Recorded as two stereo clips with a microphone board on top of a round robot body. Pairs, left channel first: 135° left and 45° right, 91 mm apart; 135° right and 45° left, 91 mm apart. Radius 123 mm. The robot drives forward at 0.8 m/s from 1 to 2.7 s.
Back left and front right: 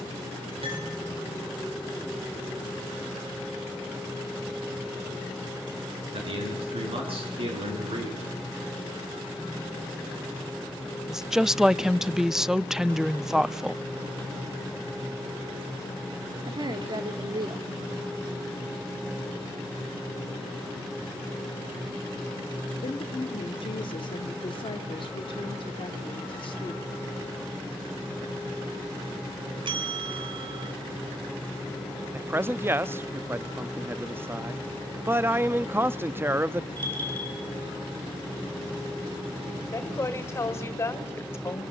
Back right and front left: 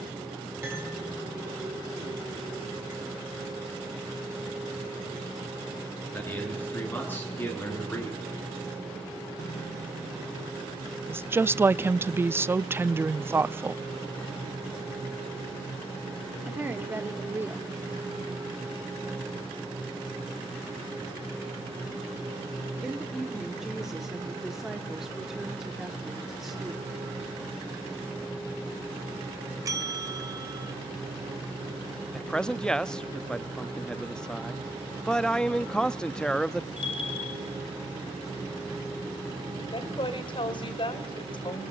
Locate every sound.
0.6 s cutlery clinking: 20° right, 8.5 m
6.1 s a man speaking: 65° right, 7 m
11.1 s a woman speaking: 35° left, 0.7 m
16.5 s a woman speaking: 20° right, 1.7 m
22.8 s a woman speaking: 130° left, 1.8 m
29.6 s a bell: 10° right, 0.9 m
32.1 s a man speaking: 65° right, 0.7 m
36.8 s a bell: 150° right, 3.5 m
39.6 s a woman speaking: 165° right, 2.5 m